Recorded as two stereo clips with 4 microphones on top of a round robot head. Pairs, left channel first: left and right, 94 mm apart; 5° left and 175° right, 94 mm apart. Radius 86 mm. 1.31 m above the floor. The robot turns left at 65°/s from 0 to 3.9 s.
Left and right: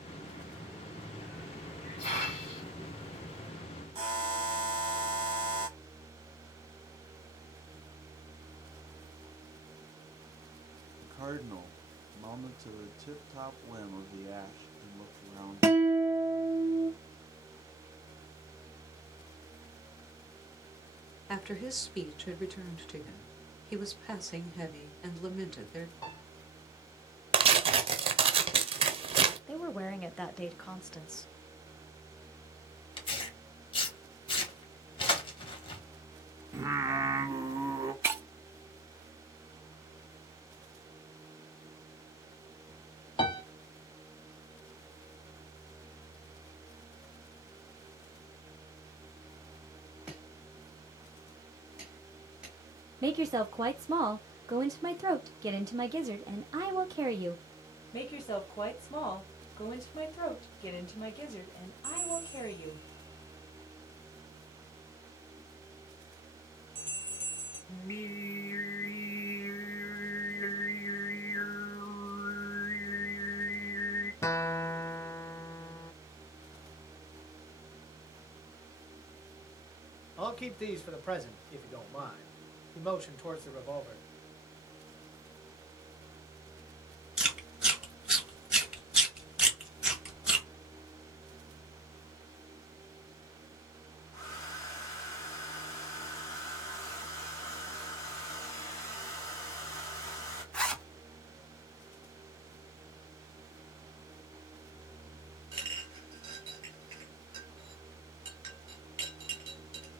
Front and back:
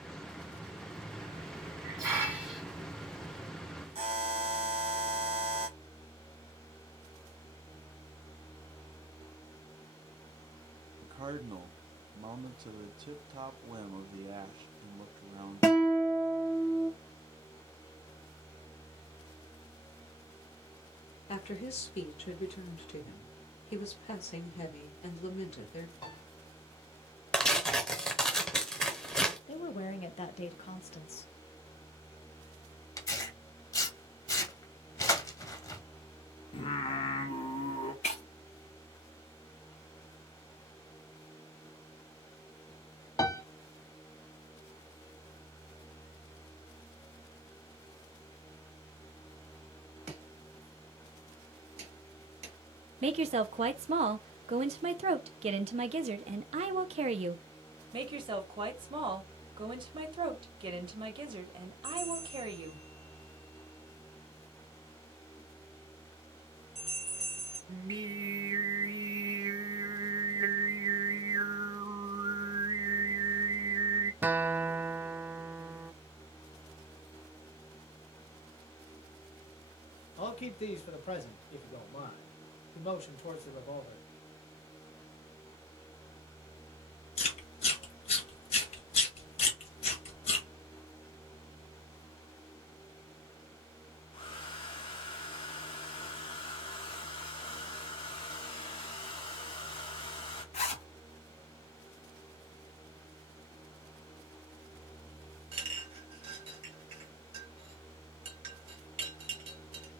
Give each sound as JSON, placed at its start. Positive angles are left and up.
{"t": 1.1, "sound": "a hiss", "azimuth_deg": -175, "distance_m": 2.5}
{"t": 4.0, "sound": "a buzzer", "azimuth_deg": -135, "distance_m": 0.8}
{"t": 11.0, "sound": "a man speaking", "azimuth_deg": -140, "distance_m": 0.7}
{"t": 15.6, "sound": "a guitar", "azimuth_deg": -55, "distance_m": 0.7}
{"t": 21.3, "sound": "a woman speaking", "azimuth_deg": 0, "distance_m": 1.7}
{"t": 26.0, "sound": "a piano", "azimuth_deg": 40, "distance_m": 1.8}
{"t": 27.3, "sound": "tearing paper", "azimuth_deg": -80, "distance_m": 0.8}
{"t": 29.5, "sound": "a woman speaking", "azimuth_deg": 5, "distance_m": 0.8}
{"t": 33.0, "sound": "tearing paper", "azimuth_deg": 60, "distance_m": 1.3}
{"t": 36.5, "sound": "singing", "azimuth_deg": -30, "distance_m": 0.8}
{"t": 38.0, "sound": "breaking glass", "azimuth_deg": -30, "distance_m": 0.6}
{"t": 43.2, "sound": "a piano", "azimuth_deg": 55, "distance_m": 0.9}
{"t": 50.1, "sound": "chopping", "azimuth_deg": -175, "distance_m": 1.5}
{"t": 53.0, "sound": "a woman speaking", "azimuth_deg": -150, "distance_m": 0.5}
{"t": 57.9, "sound": "a woman speaking", "azimuth_deg": 150, "distance_m": 1.4}
{"t": 61.8, "sound": "a bell", "azimuth_deg": -80, "distance_m": 1.3}
{"t": 67.7, "sound": "singing", "azimuth_deg": 150, "distance_m": 0.6}
{"t": 74.2, "sound": "a guitar", "azimuth_deg": 125, "distance_m": 0.5}
{"t": 80.2, "sound": "a man speaking", "azimuth_deg": 5, "distance_m": 1.1}
{"t": 87.2, "sound": "chewing", "azimuth_deg": -10, "distance_m": 1.8}
{"t": 94.1, "sound": "a hair dryer", "azimuth_deg": 35, "distance_m": 2.5}
{"t": 100.5, "sound": "a zipper", "azimuth_deg": 10, "distance_m": 1.1}
{"t": 105.5, "sound": "a clink", "azimuth_deg": -140, "distance_m": 1.5}